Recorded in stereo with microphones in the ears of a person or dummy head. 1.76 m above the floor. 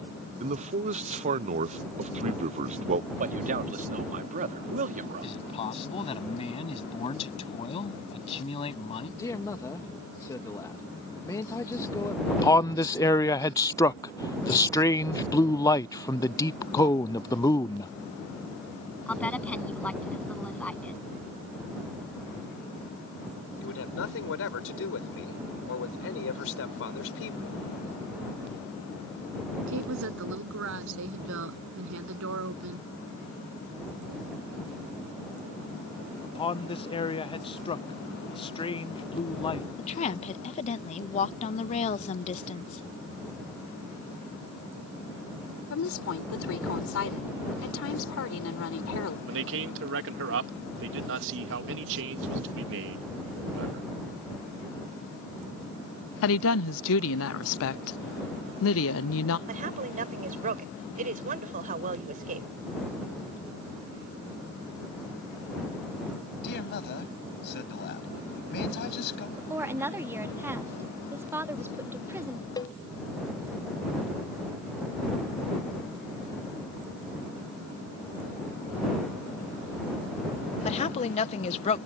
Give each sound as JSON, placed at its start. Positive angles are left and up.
{"t": 0.4, "sound": "a man speaking", "side_deg": -35}
{"t": 3.2, "sound": "a man speaking", "side_deg": -40}
{"t": 5.2, "sound": "a man speaking", "side_deg": 30}
{"t": 9.2, "sound": "a man speaking", "side_deg": 20}
{"t": 12.3, "sound": "a man speaking", "side_deg": 15}
{"t": 19.1, "sound": "a woman speaking", "side_deg": 10}
{"t": 23.6, "sound": "a man speaking", "side_deg": 75}
{"t": 29.7, "sound": "a woman speaking", "side_deg": -65}
{"t": 36.2, "sound": "a man speaking", "side_deg": 25}
{"t": 39.8, "sound": "a woman speaking", "side_deg": 35}
{"t": 45.7, "sound": "a woman speaking", "side_deg": 80}
{"t": 49.3, "sound": "a man speaking", "side_deg": -70}
{"t": 56.2, "sound": "a woman speaking", "side_deg": 65}
{"t": 59.5, "sound": "a woman speaking", "side_deg": -40}
{"t": 66.4, "sound": "a man speaking", "side_deg": 60}
{"t": 69.4, "sound": "a woman speaking", "side_deg": -10}
{"t": 72.6, "sound": "a cowbell", "side_deg": 15}
{"t": 80.7, "sound": "a woman speaking", "side_deg": 35}